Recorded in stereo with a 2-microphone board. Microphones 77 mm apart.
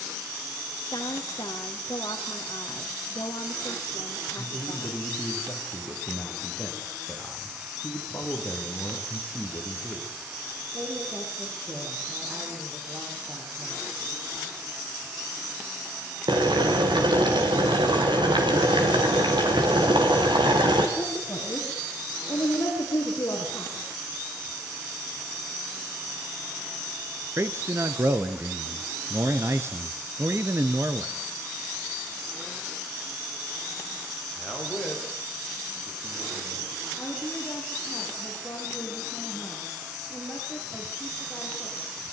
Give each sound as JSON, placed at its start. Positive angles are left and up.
{"t": 0.9, "sound": "a woman speaking", "side_deg": 45, "distance_m": 3.5}
{"t": 4.4, "sound": "a man speaking", "side_deg": 15, "distance_m": 7.5}
{"t": 10.7, "sound": "a woman speaking", "side_deg": -25, "distance_m": 7.0}
{"t": 16.3, "sound": "boiling", "side_deg": -80, "distance_m": 4.5}
{"t": 21.0, "sound": "a woman speaking", "side_deg": 35, "distance_m": 8.0}
{"t": 27.4, "sound": "a man speaking", "side_deg": -35, "distance_m": 1.7}
{"t": 34.4, "sound": "a man speaking", "side_deg": -5, "distance_m": 8.0}
{"t": 37.0, "sound": "a woman speaking", "side_deg": 15, "distance_m": 8.0}